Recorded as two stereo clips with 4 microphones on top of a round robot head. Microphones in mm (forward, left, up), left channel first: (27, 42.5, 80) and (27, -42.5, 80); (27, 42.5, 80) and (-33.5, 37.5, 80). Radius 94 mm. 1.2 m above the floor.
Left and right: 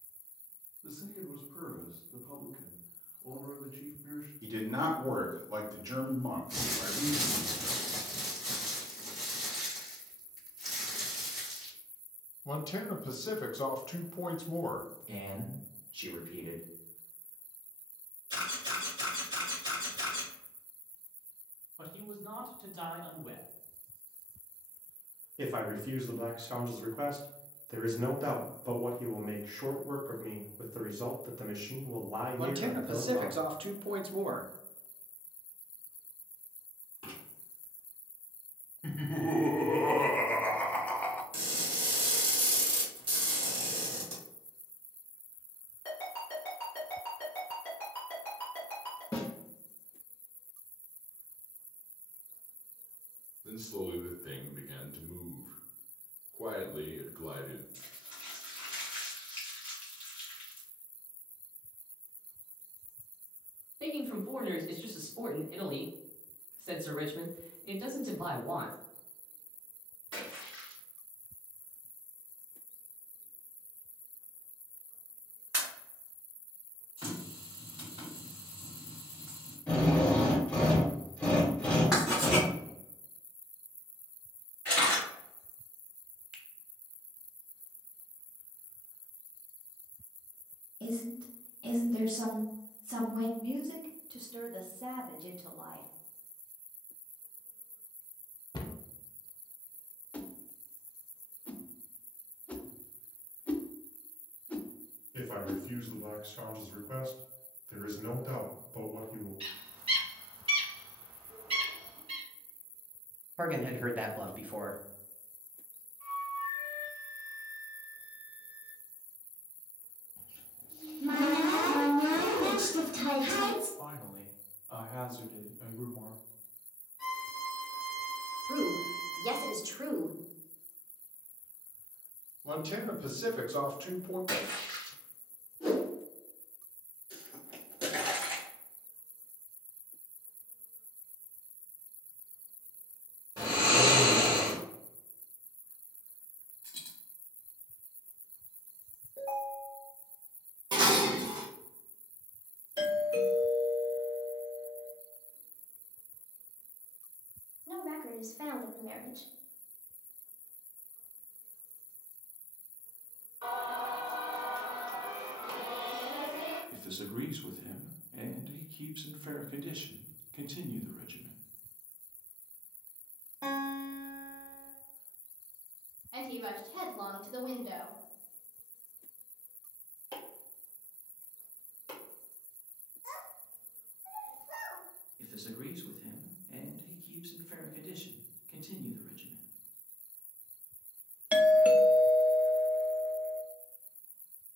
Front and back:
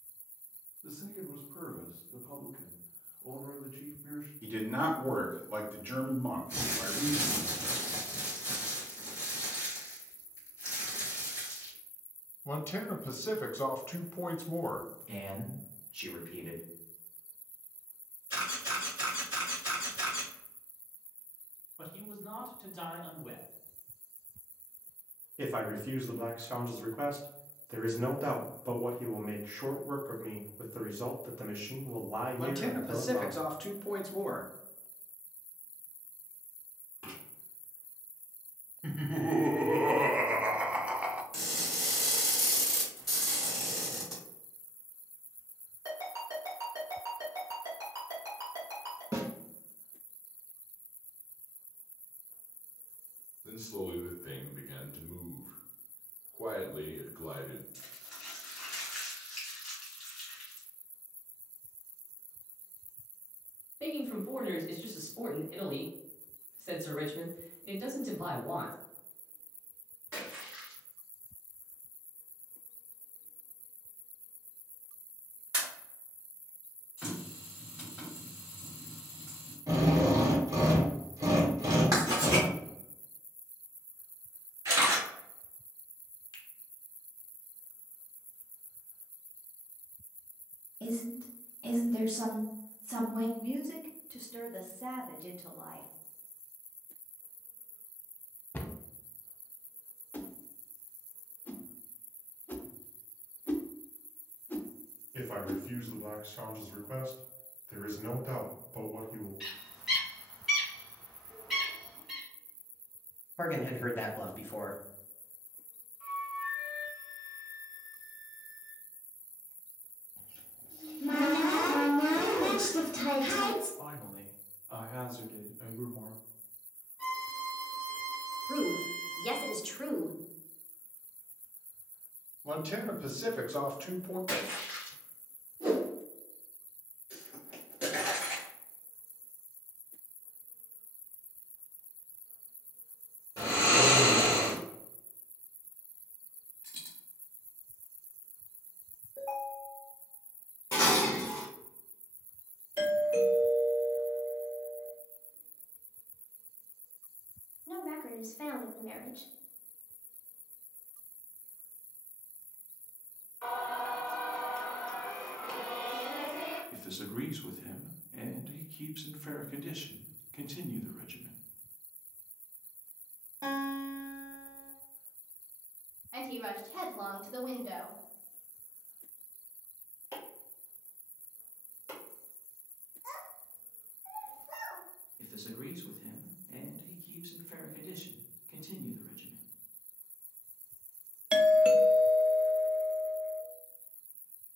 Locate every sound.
0.8 s a man speaking: 160° right, 0.8 m
4.4 s a man speaking: 130° right, 1.0 m
6.5 s crumpling: 140° right, 1.9 m
12.4 s a man speaking: 45° left, 0.7 m
15.0 s a man speaking: 105° right, 1.2 m
18.3 s a camera shutter: 125° right, 1.5 m
21.8 s a man speaking: 75° right, 1.6 m
25.4 s a man speaking: 130° right, 0.7 m
32.4 s a man speaking: 85° right, 0.5 m
37.0 s writing: 120° right, 2.0 m
38.8 s laughter: 140° left, 0.6 m
41.3 s crushing: 90° right, 1.7 m
45.9 s a ringtone: 160° left, 1.3 m
49.1 s a snare drum: 150° left, 1.0 m
53.4 s a man speaking: 130° right, 1.7 m
57.7 s crumpling: 95° right, 1.1 m
63.8 s a man speaking: 120° right, 1.9 m
70.1 s a splash: 115° right, 1.7 m
75.5 s a pop: 150° right, 1.4 m
77.0 s a running tap: 95° right, 1.7 m
79.7 s a drill: 165° left, 1.3 m
81.9 s writing: 175° right, 0.7 m
84.7 s a camera shutter: 165° left, 1.5 m
86.3 s a finger snap: 10° right, 0.5 m
90.8 s a woman speaking: 125° right, 1.1 m
93.4 s a woman speaking: 120° right, 0.6 m
98.5 s a cupboard door: 65° left, 0.6 m
100.1 s a whoosh: 30° left, 0.6 m
105.1 s a man speaking: 125° right, 2.0 m
109.4 s a bird: 90° right, 1.0 m
113.4 s a man speaking: 25° right, 0.8 m
116.0 s a flute: 125° left, 0.9 m
120.2 s a cupboard door: 60° right, 1.1 m
123.8 s a woman speaking: 120° right, 1.4 m
127.0 s a violin: 5° right, 0.9 m
128.5 s a woman speaking: 75° right, 0.7 m
132.4 s a man speaking: 105° right, 1.4 m
134.3 s a splash: 120° right, 2.0 m
135.6 s a whoosh: 155° right, 1.2 m
137.1 s a pop: 110° right, 1.3 m
143.4 s snoring: 140° right, 1.7 m
146.6 s a dropped coin: 150° left, 0.5 m
149.2 s a ringtone: 80° right, 0.7 m
150.7 s dishes clattering: 55° right, 0.7 m
152.8 s a doorbell: 125° right, 1.8 m
157.7 s a woman speaking: 50° right, 0.8 m
163.4 s singing: 70° right, 1.5 m
166.7 s a man speaking: 95° right, 0.7 m
173.4 s a guitar: 140° right, 0.8 m
176.1 s a woman speaking: 125° right, 1.0 m
180.1 s chopping: 135° right, 1.3 m
183.0 s a child speaking: 125° right, 1.9 m
185.2 s a man speaking: 175° right, 1.2 m
191.3 s a doorbell: 130° right, 0.5 m